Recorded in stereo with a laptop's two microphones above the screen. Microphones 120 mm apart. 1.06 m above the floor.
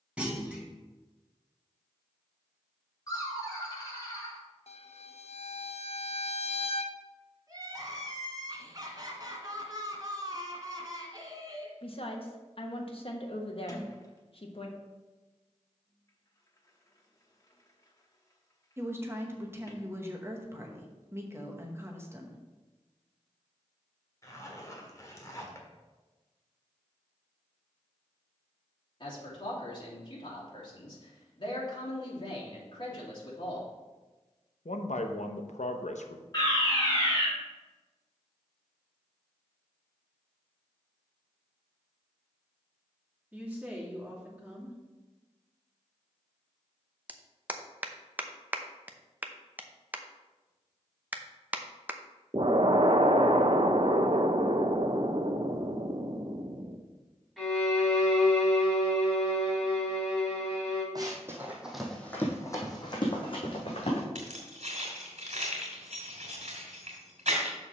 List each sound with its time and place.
0.2 s a clunk: 10° right (ahead or behind), 0.9 m
3.1 s laughter: 30° left (ahead or behind), 3 m
4.7 s a violin: 60° left (ahead or behind), 0.5 m
7.5 s crying: 30° right (ahead or behind), 1.6 m
11.8 s a woman speaking: 50° left (ahead or behind), 1.2 m
13.7 s a sliding door: 30° left (ahead or behind), 0.8 m
18.8 s a woman speaking: 20° right (ahead or behind), 0.9 m
24.2 s a zipper: 30° left (ahead or behind), 1.5 m
29.0 s a man speaking: 45° left (ahead or behind), 3 m
34.6 s a man speaking: 80° left, 0.7 m
36.3 s a fire alarm: 35° left (ahead or behind), 3 m
43.3 s a woman speaking: 15° right (ahead or behind), 2.5 m
47.1 s a clap: 15° right (ahead or behind), 0.7 m
52.3 s an explosion: 50° right (ahead or behind), 0.5 m
57.4 s a violin: centre (ahead or behind), 3 m
61.0 s running footsteps: 35° right (ahead or behind), 2.0 m; by 64.0 s 55° left (ahead or behind), 3.5 m
64.2 s keys jangling: 80° right, 3 m